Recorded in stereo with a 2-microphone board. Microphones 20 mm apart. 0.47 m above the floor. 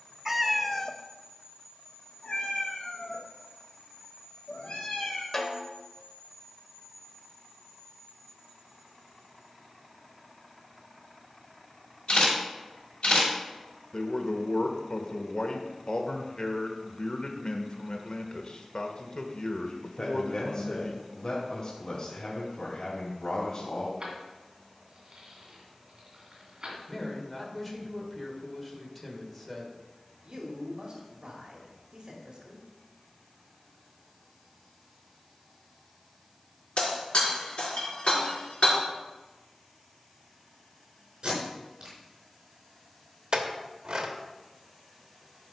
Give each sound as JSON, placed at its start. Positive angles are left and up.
{"t": 0.2, "sound": "a cat meowing", "side_deg": -15, "distance_m": 0.7}
{"t": 5.3, "sound": "a snare drum", "side_deg": 20, "distance_m": 1.1}
{"t": 12.1, "sound": "a camera shutter", "side_deg": 80, "distance_m": 4.0}
{"t": 13.9, "sound": "a man speaking", "side_deg": 55, "distance_m": 1.1}
{"t": 20.0, "sound": "a man speaking", "side_deg": 50, "distance_m": 2.0}
{"t": 24.0, "sound": "keys jangling", "side_deg": -40, "distance_m": 2.5}
{"t": 26.9, "sound": "a man speaking", "side_deg": 10, "distance_m": 2.0}
{"t": 30.2, "sound": "a man speaking", "side_deg": -40, "distance_m": 2.0}
{"t": 36.8, "sound": "breaking glass", "side_deg": 65, "distance_m": 3.5}
{"t": 41.2, "sound": "tape being pulled", "side_deg": -45, "distance_m": 4.0}
{"t": 43.3, "sound": "a clink", "side_deg": -45, "distance_m": 1.1}